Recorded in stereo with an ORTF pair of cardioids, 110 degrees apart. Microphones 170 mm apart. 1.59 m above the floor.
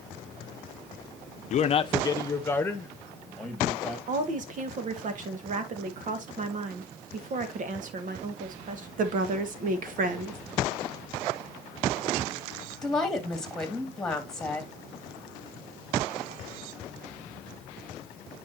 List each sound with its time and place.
1.5 s a man speaking: 50° left, 0.7 m; by 4.0 s straight ahead, 2.5 m
4.1 s a woman speaking: 50° right, 1.8 m
9.0 s a woman speaking: 55° right, 1.7 m
12.8 s a woman speaking: 5° left, 2.5 m